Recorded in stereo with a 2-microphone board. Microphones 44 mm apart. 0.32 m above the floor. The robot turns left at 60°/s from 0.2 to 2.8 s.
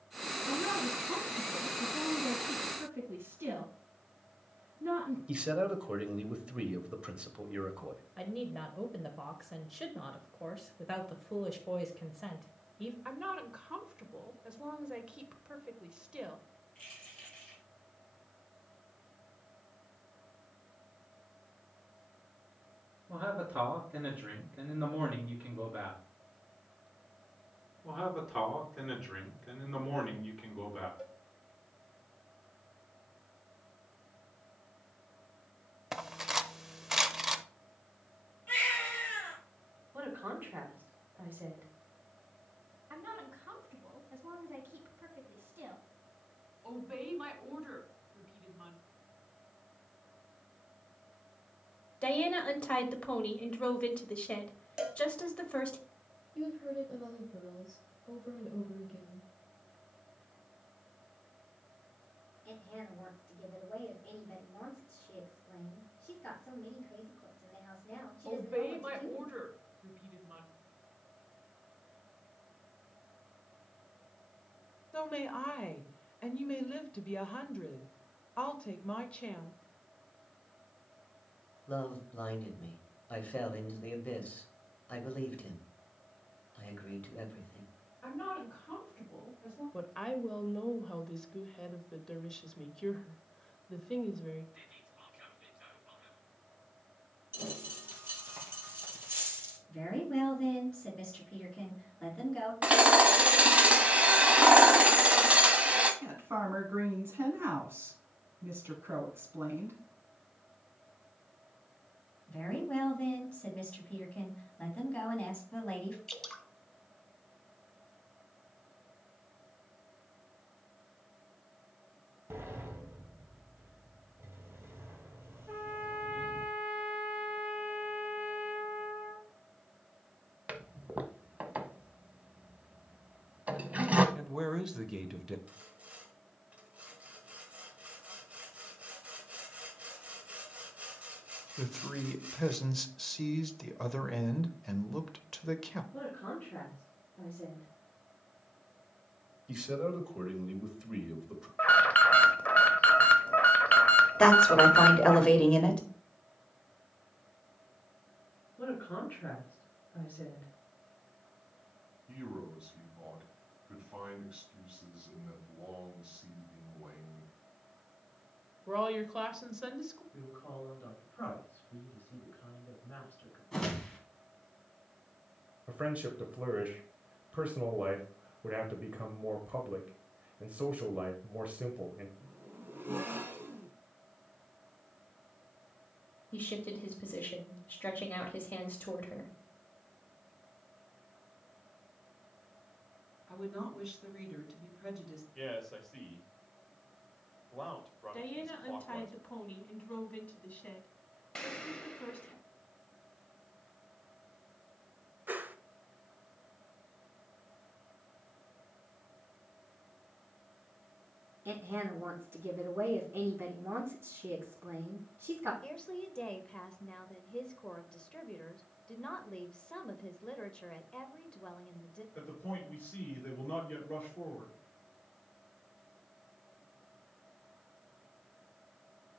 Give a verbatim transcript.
I'm not responsible for holding those feet perfectly still. Not in He set out accordingly with three of the principal Iroquois. I need not open the box, and should not, of course, without the foolish boy's consent. Eve? I'm not uncomfortable as long as I keep perfectly still. We'll have a talk and a drink, and in the morning you can go back. We'll have a talk and a drink, and in the morning you can go back. What a contrast, I said. I'm not uncomfortable as long as I keep perfectly still. Obey my order, repeated Mud. Diana untied the pony and drove into the shed, just as the first... You have heard it of other girls, over and over again. Aunt Hannah wants to give it away if anybody wants it, she explained. She's got so many crazy quilts in the house now, she doesn't Obey know what to do. Obey my order, repeated Mud. So may I, and you may live to be a hundred. I'll take my chance. Love blinded me. I fell into the abyss. I believed him. I agreed to everything. I'm not uncomfortable as long... But I well know how this good head of the dervishes may cure her. The thing is very... Very well then, said Mister Peterkin. Let them go. At Farmer Green's hen house, Mister Crow explained. Very well then, said Mister Peterkin. Let them go and ask the lady. And where is the gate of death? The three peasants seized the other end and looked to the captain. What a contrast, I said. He set out accordingly with three of the... That's what I find elevating in it. What a contrast, I said. Heroes, he thought, could find excuses in that long, seething way. For all your class in Sunday school? We will call on Doctor Price for you to see the kind of master. A friendship to flourish, personal life would have to become more public, and social life more simple. And he shifted his position, stretching out his hands toward her. I would not wish the reader to be prejudiced. Yes, I see. Blount brought Diana untied the pony and drove into the shed. This was the first... Aunt Hannah wants to give it away if anybody wants it, she explained. She's got scarcely a day passed now that his corps of distributors did not leave some of his literature at every dwelling in the... At the point we see, they will not yet rush forward.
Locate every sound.
0.5 s a woman speaking: 60° left (ahead or behind), 3.5 m; by 5.2 s 70° right (ahead or behind), 3.5 m
5.3 s a man speaking: 25° right (ahead or behind), 1.1 m
8.2 s a woman speaking: centre (ahead or behind), 1.0 m
13.1 s a woman speaking: 25° right (ahead or behind), 1.0 m
16.8 s keys jangling: 25° left (ahead or behind), 5 m
23.1 s a man speaking: 30° right (ahead or behind), 3 m
27.8 s a man speaking: centre (ahead or behind), 4 m
31.0 s a cowbell: 15° right (ahead or behind), 1.6 m
35.9 s cutlery clinking: 10° right (ahead or behind), 0.5 m
38.5 s a baby crying: 40° left (ahead or behind), 4.5 m
39.9 s a woman speaking: 50° right (ahead or behind), 3 m
42.9 s a woman speaking: 60° right (ahead or behind), 3.5 m
46.6 s a woman speaking: 25° right (ahead or behind), 3 m
52.0 s a woman speaking: 25° left (ahead or behind), 1.2 m
54.8 s a cowbell: 20° right (ahead or behind), 1.1 m
56.4 s a woman speaking: 5° left (ahead or behind), 1.6 m
62.5 s a woman speaking: 30° left (ahead or behind), 5.5 m
68.2 s a woman speaking: 35° right (ahead or behind), 1.5 m
74.9 s a woman speaking: 25° left (ahead or behind), 0.9 m
81.7 s a man speaking: 35° left (ahead or behind), 1.5 m
88.0 s a woman speaking: 35° left (ahead or behind), 4.5 m
89.7 s a woman speaking: 10° left (ahead or behind), 0.9 m
94.5 s whispering: 25° right (ahead or behind), 1.3 m
97.3 s a dropped coin: 60° right (ahead or behind), 2.5 m
99.7 s a woman speaking: 20° left (ahead or behind), 4.5 m
102.6 s hammering: 30° right (ahead or behind), 1.0 m
106.0 s a woman speaking: 70° right (ahead or behind), 2.5 m
112.3 s a woman speaking: 30° left (ahead or behind), 2.5 m
116.1 s dripping: 5° left (ahead or behind), 1.2 m
122.3 s a sliding door: 70° right (ahead or behind), 1.2 m
125.5 s a trumpet: 40° right (ahead or behind), 2 m
130.5 s a toilet flushing: 35° right (ahead or behind), 0.7 m
134.2 s a man speaking: 15° right (ahead or behind), 0.9 m
135.5 s sawing: 35° right (ahead or behind), 1.4 m
141.6 s a man speaking: 5° left (ahead or behind), 0.8 m
145.9 s a woman speaking: 25° left (ahead or behind), 3.5 m
149.5 s a man speaking: 20° right (ahead or behind), 1.5 m
151.6 s an alarm: 35° left (ahead or behind), 0.8 m
154.2 s a woman speaking: 20° left (ahead or behind), 1.2 m
158.6 s a woman speaking: 45° left (ahead or behind), 4.5 m
162.1 s a man speaking: 25° right (ahead or behind), 2.5 m
168.7 s a woman speaking: 15° right (ahead or behind), 1.1 m
170.1 s a woman speaking: 35° left (ahead or behind), 4.5 m
173.5 s a whoosh: 15° left (ahead or behind), 2 m
175.7 s a man speaking: 35° right (ahead or behind), 1.0 m
182.2 s a zipper: 60° right (ahead or behind), 0.9 m
186.3 s a woman speaking: 40° left (ahead or behind), 1.0 m
193.3 s a woman speaking: 5° right (ahead or behind), 3.5 m
195.3 s a man speaking: 5° left (ahead or behind), 1.5 m
198.1 s a woman speaking: 35° left (ahead or behind), 2 m
201.3 s an explosion: 15° left (ahead or behind), 1.2 m
205.3 s a whoosh: 45° right (ahead or behind), 0.5 m
211.4 s a woman speaking: 70° right (ahead or behind), 3.5 m
215.6 s a woman speaking: 20° left (ahead or behind), 0.9 m
222.2 s a man speaking: 35° left (ahead or behind), 4.5 m